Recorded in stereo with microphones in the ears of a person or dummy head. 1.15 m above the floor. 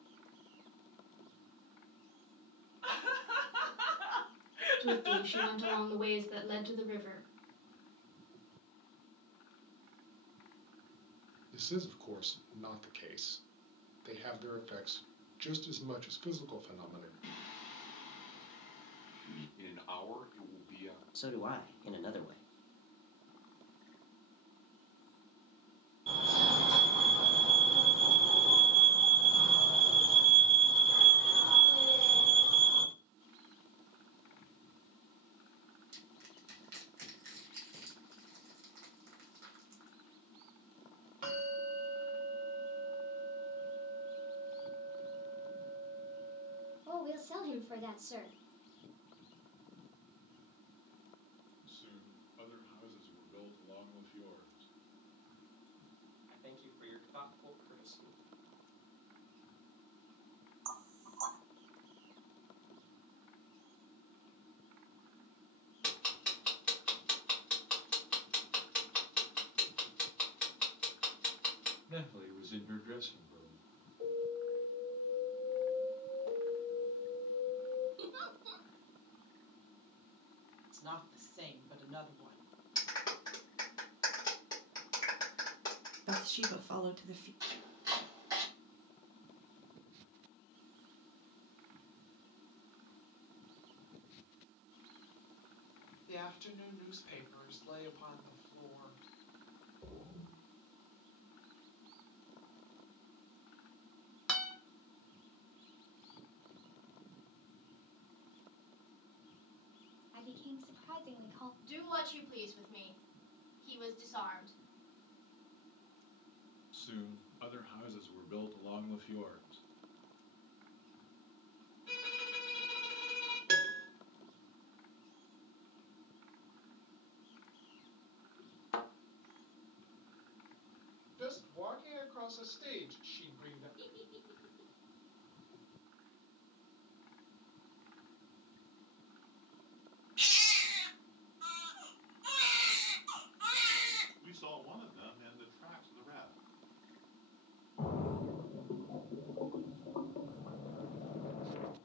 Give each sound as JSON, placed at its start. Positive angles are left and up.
{"t": 2.8, "sound": "laughter", "side_deg": -25, "distance_m": 1.4}
{"t": 4.8, "sound": "a woman speaking", "side_deg": -35, "distance_m": 1.6}
{"t": 11.5, "sound": "a man speaking", "side_deg": -35, "distance_m": 0.9}
{"t": 17.2, "sound": "singing", "side_deg": 45, "distance_m": 0.6}
{"t": 19.6, "sound": "a man speaking", "side_deg": 20, "distance_m": 0.8}
{"t": 21.1, "sound": "a man speaking", "side_deg": 25, "distance_m": 0.6}
{"t": 26.1, "sound": "a fire alarm", "side_deg": -30, "distance_m": 1.3}
{"t": 35.9, "sound": "crushing", "side_deg": -55, "distance_m": 1.2}
{"t": 41.2, "sound": "a bell", "side_deg": -40, "distance_m": 0.7}
{"t": 46.9, "sound": "a woman speaking", "side_deg": -15, "distance_m": 0.8}
{"t": 51.7, "sound": "a man speaking", "side_deg": 30, "distance_m": 1.3}
{"t": 56.3, "sound": "a man speaking", "side_deg": -40, "distance_m": 1.7}
{"t": 60.6, "sound": "knocking", "side_deg": -80, "distance_m": 0.5}
{"t": 65.8, "sound": "ticking", "side_deg": 10, "distance_m": 1.4}
{"t": 71.9, "sound": "a man speaking", "side_deg": -15, "distance_m": 1.3}
{"t": 74.0, "sound": "an alarm", "side_deg": -35, "distance_m": 1.9}
{"t": 78.0, "sound": "a giggle", "side_deg": -60, "distance_m": 0.6}
{"t": 80.7, "sound": "a woman speaking", "side_deg": -20, "distance_m": 1.1}
{"t": 82.8, "sound": "a clap", "side_deg": 25, "distance_m": 1.2}
{"t": 86.1, "sound": "a woman speaking", "side_deg": -70, "distance_m": 0.7}
{"t": 87.4, "sound": "chopping", "side_deg": -15, "distance_m": 0.9}
{"t": 96.1, "sound": "a woman speaking", "side_deg": 75, "distance_m": 1.2}
{"t": 99.8, "sound": "a splash", "side_deg": -10, "distance_m": 1.0}
{"t": 104.3, "sound": "a guitar", "side_deg": 5, "distance_m": 0.8}
{"t": 110.1, "sound": "a woman speaking", "side_deg": -10, "distance_m": 1.0}
{"t": 111.6, "sound": "a woman speaking", "side_deg": 10, "distance_m": 1.9}
{"t": 116.7, "sound": "a man speaking", "side_deg": 75, "distance_m": 0.6}
{"t": 121.9, "sound": "a violin", "side_deg": -35, "distance_m": 1.4}
{"t": 123.5, "sound": "a piano", "side_deg": -50, "distance_m": 0.5}
{"t": 128.7, "sound": "a thud", "side_deg": 50, "distance_m": 0.7}
{"t": 131.2, "sound": "a woman speaking", "side_deg": -15, "distance_m": 2.0}
{"t": 133.8, "sound": "a giggle", "side_deg": -25, "distance_m": 1.4}
{"t": 140.2, "sound": "a baby crying", "side_deg": -45, "distance_m": 1.1}
{"t": 144.2, "sound": "a man speaking", "side_deg": -30, "distance_m": 0.7}
{"t": 147.8, "sound": "a splash", "side_deg": 35, "distance_m": 0.7}